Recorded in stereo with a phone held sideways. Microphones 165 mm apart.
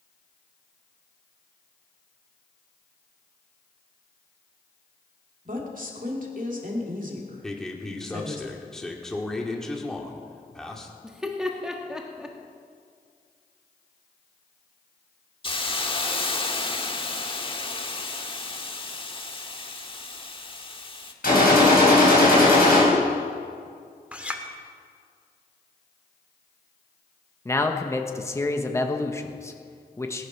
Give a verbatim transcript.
But squint is an easy word. Take a piece of stick, six or eight inches long. Pass. Now commits to series of evolutions, which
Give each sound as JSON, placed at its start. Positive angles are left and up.
{"t": 5.5, "sound": "a woman speaking", "side_deg": -55, "distance_m": 2.5}
{"t": 7.4, "sound": "a man speaking", "side_deg": 5, "distance_m": 1.9}
{"t": 11.0, "sound": "laughter", "side_deg": -5, "distance_m": 1.6}
{"t": 15.4, "sound": "a hiss", "side_deg": 30, "distance_m": 1.1}
{"t": 21.2, "sound": "a gunshot", "side_deg": 65, "distance_m": 5.0}
{"t": 24.1, "sound": "a clink", "side_deg": -5, "distance_m": 1.2}
{"t": 27.4, "sound": "a man speaking", "side_deg": 15, "distance_m": 1.0}